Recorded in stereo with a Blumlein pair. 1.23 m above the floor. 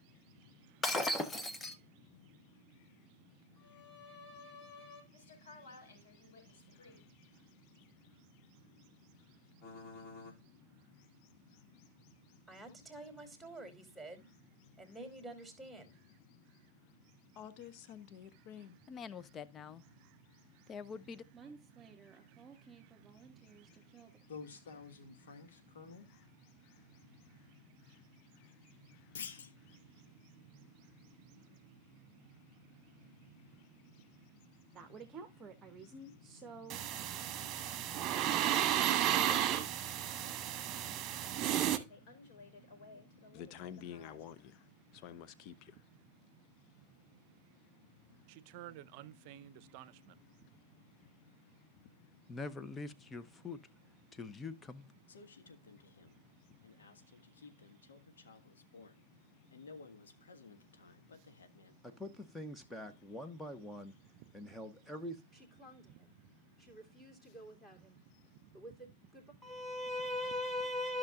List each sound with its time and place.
0.8 s breaking glass: 10° left, 1.0 m
3.6 s a violin: 35° left, 3 m
5.1 s a woman speaking: 60° left, 5.5 m
9.6 s typing on a keyboard: 40° left, 3 m
12.5 s a woman speaking: 5° right, 3 m
17.4 s a woman speaking: 45° left, 1.1 m
18.9 s a woman speaking: 25° left, 0.6 m
21.3 s a woman speaking: 20° right, 2.5 m
24.3 s a man speaking: 60° left, 2 m
29.1 s a clunk: 65° left, 1.0 m
34.7 s a woman speaking: 20° right, 1.0 m
36.7 s breathing: 30° right, 1.3 m
41.9 s a woman speaking: 50° left, 4.5 m
43.3 s a man speaking: 40° left, 0.8 m
48.3 s a man speaking: 45° right, 0.7 m
52.3 s a man speaking: 15° left, 0.8 m
55.1 s a man speaking: 65° left, 1.5 m
61.8 s a man speaking: 5° left, 1.0 m
65.3 s a woman speaking: 15° left, 3 m
69.4 s a violin: straight ahead, 1.8 m